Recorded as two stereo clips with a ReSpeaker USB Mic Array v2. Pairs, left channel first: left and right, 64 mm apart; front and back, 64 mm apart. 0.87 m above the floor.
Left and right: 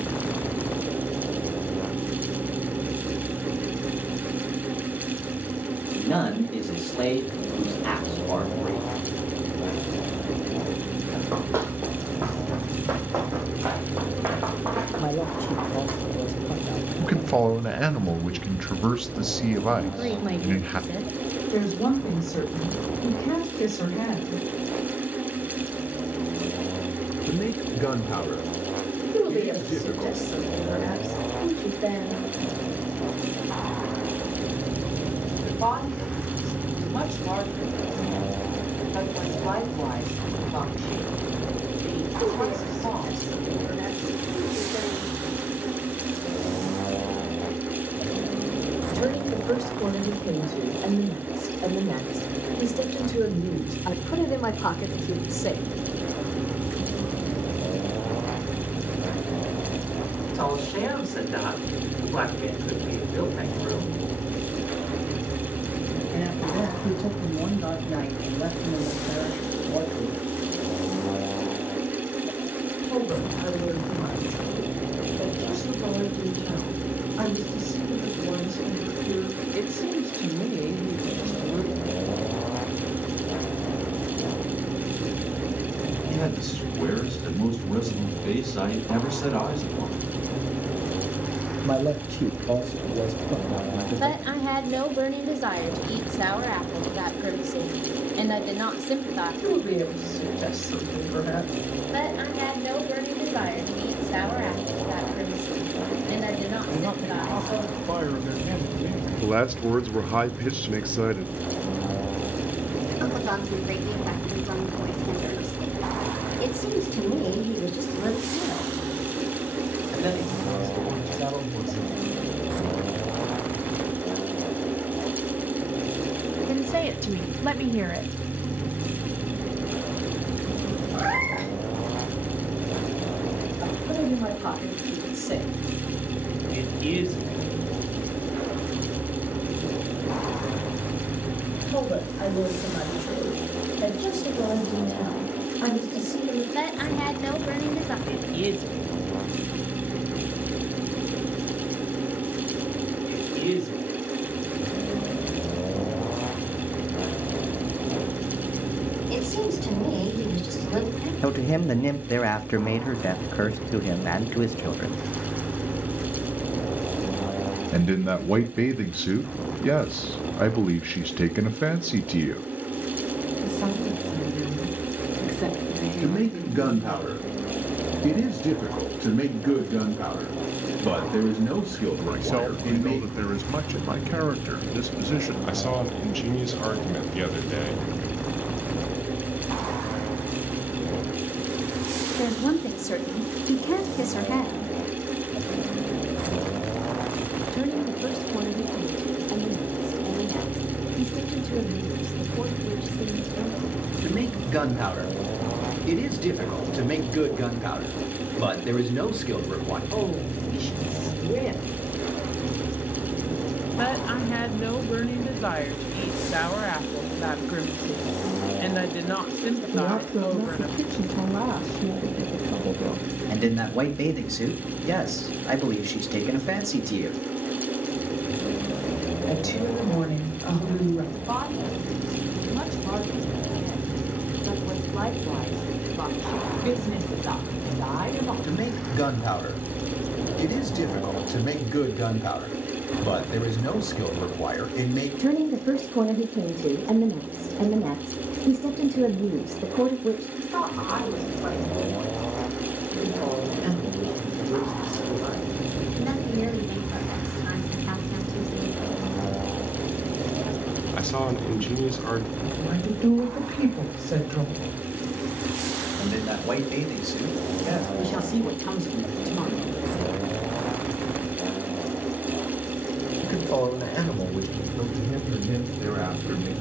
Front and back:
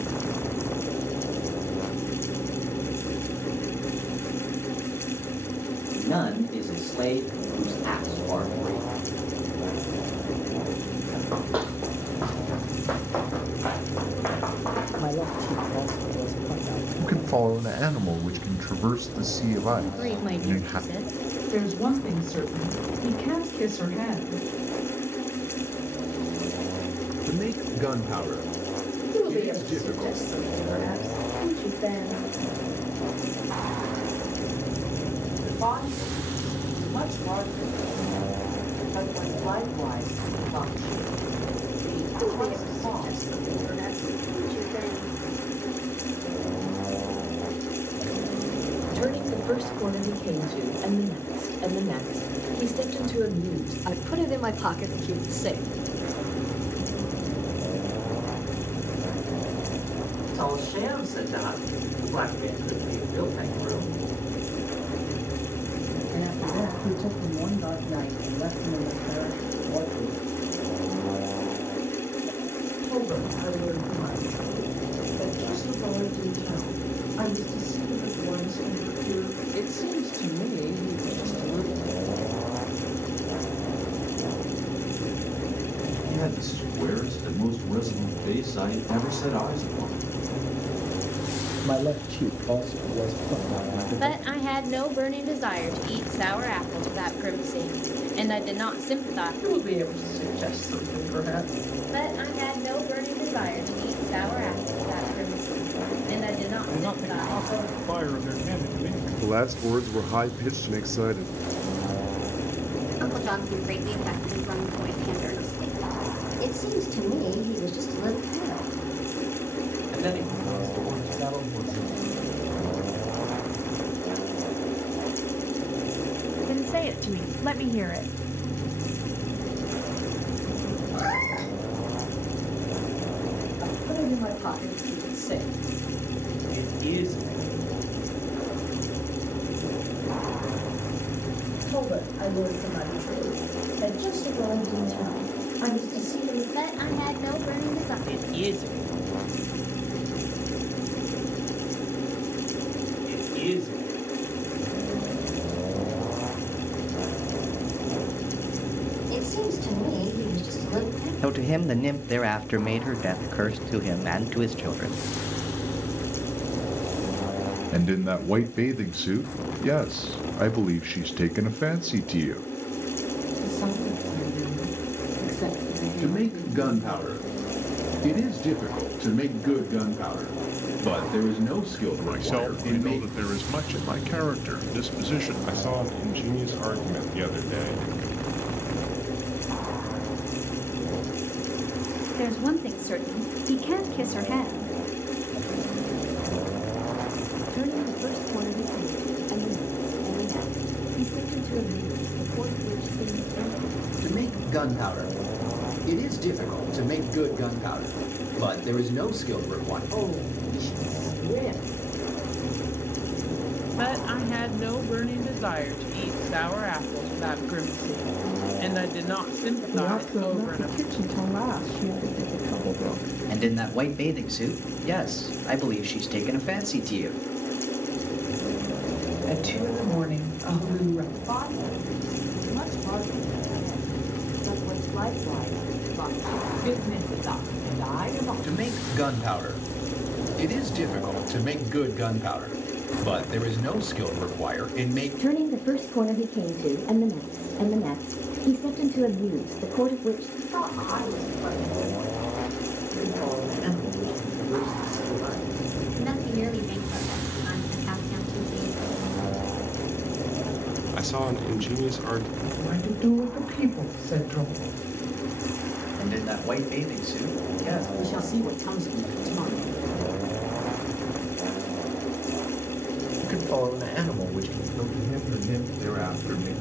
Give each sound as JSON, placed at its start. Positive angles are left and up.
{"t": 6.0, "sound": "a man speaking", "azimuth_deg": 15, "distance_m": 1.8}
{"t": 11.1, "sound": "running footsteps", "azimuth_deg": -135, "distance_m": 1.3}
{"t": 15.0, "sound": "a man speaking", "azimuth_deg": 40, "distance_m": 0.9}
{"t": 17.0, "sound": "a man speaking", "azimuth_deg": -170, "distance_m": 0.8}
{"t": 19.8, "sound": "a woman speaking", "azimuth_deg": -70, "distance_m": 0.7}
{"t": 21.5, "sound": "a woman speaking", "azimuth_deg": 70, "distance_m": 2.0}
{"t": 27.2, "sound": "a man speaking", "azimuth_deg": 115, "distance_m": 0.7}
{"t": 29.1, "sound": "a woman speaking", "azimuth_deg": -40, "distance_m": 3.5}
{"t": 35.5, "sound": "a woman speaking", "azimuth_deg": 10, "distance_m": 4.5}
{"t": 42.2, "sound": "a woman speaking", "azimuth_deg": -95, "distance_m": 2.5}
{"t": 49.0, "sound": "a woman speaking", "azimuth_deg": -105, "distance_m": 2.5}
{"t": 53.9, "sound": "a man speaking", "azimuth_deg": 100, "distance_m": 0.8}
{"t": 60.2, "sound": "a man speaking", "azimuth_deg": 5, "distance_m": 5.5}
{"t": 66.1, "sound": "a man speaking", "azimuth_deg": -5, "distance_m": 4.5}
{"t": 72.8, "sound": "a woman speaking", "azimuth_deg": -60, "distance_m": 3.5}
{"t": 79.5, "sound": "a woman speaking", "azimuth_deg": -35, "distance_m": 1.6}
{"t": 86.1, "sound": "a man speaking", "azimuth_deg": 10, "distance_m": 4.0}
{"t": 91.6, "sound": "a man speaking", "azimuth_deg": -110, "distance_m": 0.6}
{"t": 94.0, "sound": "a woman speaking", "azimuth_deg": -85, "distance_m": 1.1}
{"t": 99.4, "sound": "a woman speaking", "azimuth_deg": 70, "distance_m": 2.5}
{"t": 101.9, "sound": "a woman speaking", "azimuth_deg": -55, "distance_m": 4.5}
{"t": 106.7, "sound": "a man speaking", "azimuth_deg": -95, "distance_m": 0.7}
{"t": 109.2, "sound": "a man speaking", "azimuth_deg": -155, "distance_m": 0.5}
{"t": 113.0, "sound": "a woman speaking", "azimuth_deg": -80, "distance_m": 2.0}
{"t": 116.4, "sound": "a woman speaking", "azimuth_deg": 30, "distance_m": 1.7}
{"t": 119.9, "sound": "a woman speaking", "azimuth_deg": -120, "distance_m": 1.5}
{"t": 126.5, "sound": "a woman speaking", "azimuth_deg": -45, "distance_m": 0.7}
{"t": 130.9, "sound": "a cat meowing", "azimuth_deg": -35, "distance_m": 1.0}
{"t": 133.6, "sound": "a man speaking", "azimuth_deg": -45, "distance_m": 4.0}
{"t": 136.5, "sound": "a man speaking", "azimuth_deg": -20, "distance_m": 1.3}
{"t": 141.7, "sound": "a woman speaking", "azimuth_deg": 35, "distance_m": 3.0}
{"t": 146.6, "sound": "a woman speaking", "azimuth_deg": 10, "distance_m": 1.3}
{"t": 148.1, "sound": "a man speaking", "azimuth_deg": -105, "distance_m": 0.5}
{"t": 153.1, "sound": "a man speaking", "azimuth_deg": -80, "distance_m": 3.0}
{"t": 159.1, "sound": "a woman speaking", "azimuth_deg": 5, "distance_m": 5.5}
{"t": 161.2, "sound": "a man speaking", "azimuth_deg": 75, "distance_m": 0.6}
{"t": 167.7, "sound": "a man speaking", "azimuth_deg": -130, "distance_m": 0.5}
{"t": 173.4, "sound": "a woman speaking", "azimuth_deg": -20, "distance_m": 1.8}
{"t": 176.0, "sound": "a man speaking", "azimuth_deg": -65, "distance_m": 1.1}
{"t": 182.0, "sound": "a man speaking", "azimuth_deg": -100, "distance_m": 0.6}
{"t": 185.4, "sound": "a man speaking", "azimuth_deg": 175, "distance_m": 0.9}
{"t": 192.2, "sound": "a woman speaking", "azimuth_deg": 60, "distance_m": 1.2}
{"t": 197.5, "sound": "a woman speaking", "azimuth_deg": -25, "distance_m": 1.0}
{"t": 204.0, "sound": "a man speaking", "azimuth_deg": -20, "distance_m": 1.4}
{"t": 209.9, "sound": "a woman speaking", "azimuth_deg": -15, "distance_m": 2.5}
{"t": 213.8, "sound": "a woman speaking", "azimuth_deg": 50, "distance_m": 0.6}
{"t": 219.7, "sound": "a woman speaking", "azimuth_deg": -70, "distance_m": 0.8}
{"t": 223.3, "sound": "a man speaking", "azimuth_deg": -80, "distance_m": 1.4}
{"t": 229.3, "sound": "a woman speaking", "azimuth_deg": 65, "distance_m": 2.5}
{"t": 231.1, "sound": "a woman speaking", "azimuth_deg": -15, "distance_m": 1.4}
{"t": 236.6, "sound": "a woman speaking", "azimuth_deg": -60, "distance_m": 3.5}
{"t": 238.4, "sound": "a man speaking", "azimuth_deg": 80, "distance_m": 1.4}
{"t": 245.2, "sound": "a woman speaking", "azimuth_deg": -55, "distance_m": 0.9}
{"t": 250.4, "sound": "a woman speaking", "azimuth_deg": -15, "distance_m": 5.0}
{"t": 252.9, "sound": "a man speaking", "azimuth_deg": -85, "distance_m": 3.0}
{"t": 255.9, "sound": "a woman speaking", "azimuth_deg": -85, "distance_m": 3.0}
{"t": 260.9, "sound": "a man speaking", "azimuth_deg": 90, "distance_m": 0.9}
{"t": 262.4, "sound": "a woman speaking", "azimuth_deg": -60, "distance_m": 4.0}
{"t": 266.0, "sound": "a man speaking", "azimuth_deg": -65, "distance_m": 3.5}
{"t": 268.0, "sound": "a man speaking", "azimuth_deg": 20, "distance_m": 1.6}
{"t": 273.2, "sound": "a man speaking", "azimuth_deg": 75, "distance_m": 1.6}
{"t": 274.8, "sound": "a man speaking", "azimuth_deg": -115, "distance_m": 2.0}